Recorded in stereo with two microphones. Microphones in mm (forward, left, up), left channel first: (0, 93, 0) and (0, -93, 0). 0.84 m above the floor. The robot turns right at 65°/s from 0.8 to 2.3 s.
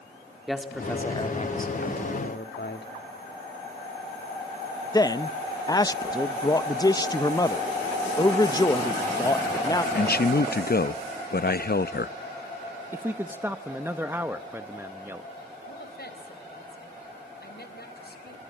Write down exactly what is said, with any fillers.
Yes, Professor Aronnax, he replied. Then, Asphodel brought the dish to her mother, overjoyed at the thought. Now, and she moved to go, but I held her. If we could stop them another hour, cried the man in yellow.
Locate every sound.
0.5 s a man speaking: straight ahead, 2.5 m; by 2.9 s 100° left, 2.5 m
4.9 s a man speaking: 20° left (ahead or behind), 0.5 m
9.9 s a man speaking: 60° left (ahead or behind), 0.5 m
12.9 s a man speaking: 10° right (ahead or behind), 1.0 m
15.7 s a woman speaking: 60° left (ahead or behind), 4 m